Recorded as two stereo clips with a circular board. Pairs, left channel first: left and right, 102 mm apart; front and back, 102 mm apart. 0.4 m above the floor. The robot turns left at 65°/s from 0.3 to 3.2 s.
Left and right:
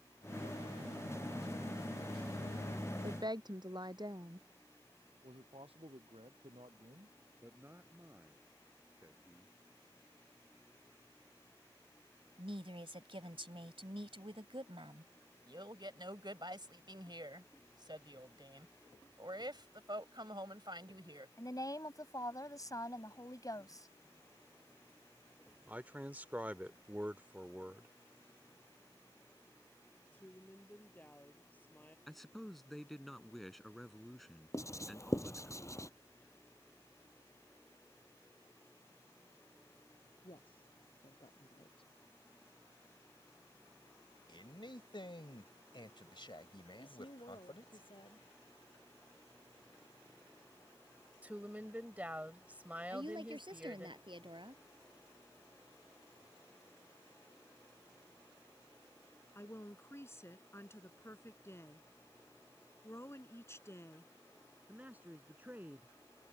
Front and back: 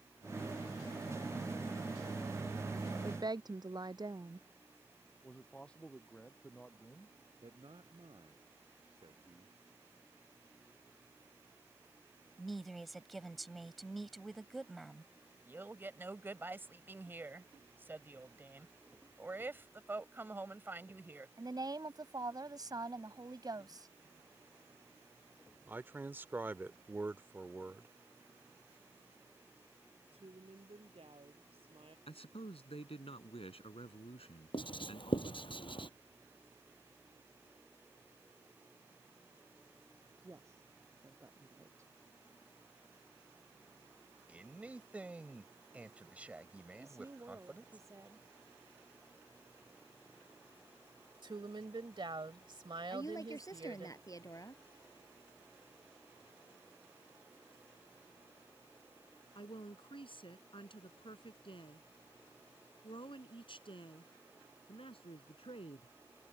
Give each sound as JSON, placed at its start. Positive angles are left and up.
{"t": 3.0, "sound": "a woman speaking", "azimuth_deg": -125}
{"t": 5.2, "sound": "a man speaking", "azimuth_deg": -80}
{"t": 7.4, "sound": "a man speaking", "azimuth_deg": -155}
{"t": 12.4, "sound": "a woman speaking", "azimuth_deg": -90}
{"t": 15.5, "sound": "a man speaking", "azimuth_deg": -115}
{"t": 21.4, "sound": "a woman speaking", "azimuth_deg": 140}
{"t": 25.7, "sound": "a man speaking", "azimuth_deg": -140}
{"t": 30.1, "sound": "a woman speaking", "azimuth_deg": 165}
{"t": 32.1, "sound": "a man speaking", "azimuth_deg": 0}
{"t": 34.5, "sound": "writing", "azimuth_deg": 30}
{"t": 40.2, "sound": "a woman speaking", "azimuth_deg": 120}
{"t": 44.3, "sound": "a man speaking", "azimuth_deg": 105}
{"t": 46.8, "sound": "a woman speaking", "azimuth_deg": 120}
{"t": 51.2, "sound": "a woman speaking", "azimuth_deg": -160}
{"t": 52.9, "sound": "a woman speaking", "azimuth_deg": -55}
{"t": 59.4, "sound": "a woman speaking", "azimuth_deg": 25}
{"t": 64.7, "sound": "a man speaking", "azimuth_deg": -15}